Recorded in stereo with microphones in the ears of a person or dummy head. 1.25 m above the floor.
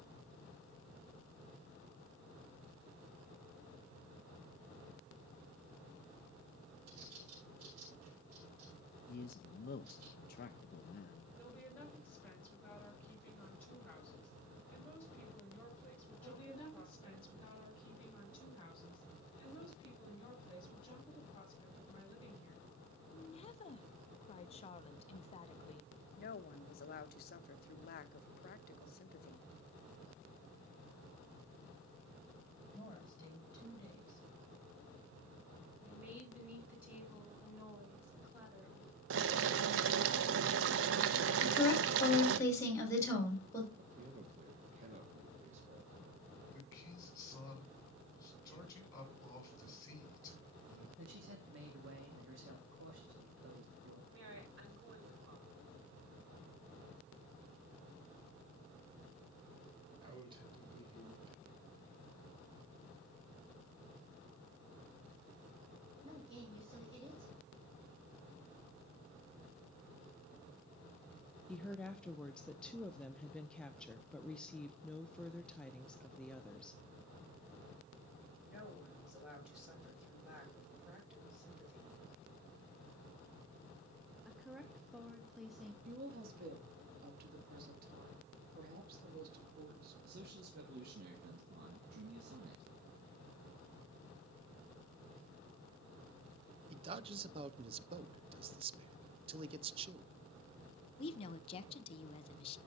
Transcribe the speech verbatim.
He is a most intractable man. There'll be enough expense without our keeping on two houses, and most people in your place would jump at the expense without our keeping on two houses, and most people in your place would jump at the prospect of my living here. Never, cried Charlotte emphatically. No one was allowed to suffer through lack of practical sympathy. Nora stayed two days. We made beneath the table a noise, a clatter. The correct forward placing of the tone will. A piano player cannot be a baseball player. The king's son starting up off the seat. So she sent the maid away and herself cautiously closed the door. Mary, I'm going with Father. How attentively he looked at her. No game, you silly idiot. He heard afterwards that two of them had been captured, but received no further tidings of the others. No one was allowed to suffer through lack of practical sympathy. A correct forward placing. Ewell has been, up to the present time, perhaps the most important. A socialist revolutionary friend of mine drew me aside. He dodges about in his boat, does this man, till he gets chilled. We've no objection to you as a machine.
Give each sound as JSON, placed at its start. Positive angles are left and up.
{"t": 6.9, "sound": "a bird", "side_deg": -80, "distance_m": 5.0}
{"t": 9.1, "sound": "a man speaking", "side_deg": 50, "distance_m": 0.5}
{"t": 11.4, "sound": "a woman speaking", "side_deg": 10, "distance_m": 6.5}
{"t": 16.2, "sound": "a woman speaking", "side_deg": 30, "distance_m": 7.5}
{"t": 23.1, "sound": "a woman speaking", "side_deg": 30, "distance_m": 0.7}
{"t": 26.2, "sound": "a woman speaking", "side_deg": 55, "distance_m": 0.8}
{"t": 32.7, "sound": "a woman speaking", "side_deg": 25, "distance_m": 8.5}
{"t": 35.8, "sound": "a woman speaking", "side_deg": -5, "distance_m": 7.0}
{"t": 39.1, "sound": "boiling", "side_deg": -75, "distance_m": 0.7}
{"t": 41.4, "sound": "a woman speaking", "side_deg": 15, "distance_m": 5.0}
{"t": 43.8, "sound": "a man speaking", "side_deg": -40, "distance_m": 1.4}
{"t": 46.5, "sound": "a man speaking", "side_deg": 20, "distance_m": 8.5}
{"t": 51.0, "sound": "a man speaking", "side_deg": -70, "distance_m": 1.9}
{"t": 54.1, "sound": "a woman speaking", "side_deg": -70, "distance_m": 6.0}
{"t": 60.0, "sound": "a man speaking", "side_deg": -25, "distance_m": 5.5}
{"t": 66.0, "sound": "a woman speaking", "side_deg": -30, "distance_m": 2.5}
{"t": 71.5, "sound": "a woman speaking", "side_deg": 5, "distance_m": 0.6}
{"t": 78.5, "sound": "a woman speaking", "side_deg": 0, "distance_m": 8.0}
{"t": 84.2, "sound": "a woman speaking", "side_deg": 0, "distance_m": 1.0}
{"t": 85.8, "sound": "a woman speaking", "side_deg": -50, "distance_m": 2.5}
{"t": 90.0, "sound": "a man speaking", "side_deg": -55, "distance_m": 1.6}
{"t": 96.7, "sound": "a man speaking", "side_deg": -25, "distance_m": 0.5}
{"t": 101.0, "sound": "a woman speaking", "side_deg": 30, "distance_m": 0.7}